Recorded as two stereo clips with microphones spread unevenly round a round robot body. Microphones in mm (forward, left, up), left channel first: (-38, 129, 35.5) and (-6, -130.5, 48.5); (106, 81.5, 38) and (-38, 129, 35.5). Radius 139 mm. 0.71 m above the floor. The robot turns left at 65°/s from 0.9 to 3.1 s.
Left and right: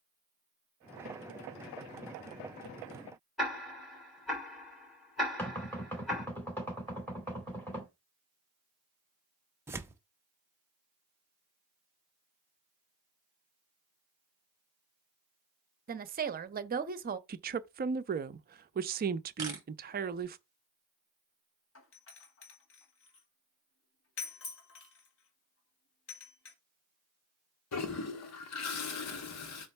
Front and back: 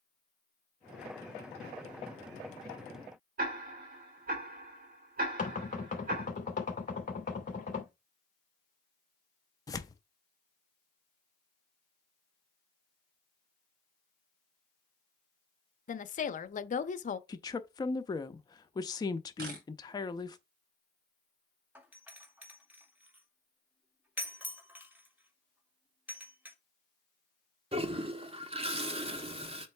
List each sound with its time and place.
3.4 s ticking: 175° right, 3.5 m
5.4 s knocking: 15° left, 2 m
9.7 s tearing paper: 10° right, 0.7 m
15.9 s a woman speaking: 30° right, 0.8 m
17.3 s a woman speaking: 60° right, 0.6 m
19.4 s a camera shutter: 160° right, 3.5 m
21.8 s a doorbell: 85° left, 2.5 m
27.7 s a toilet flushing: 110° left, 1.4 m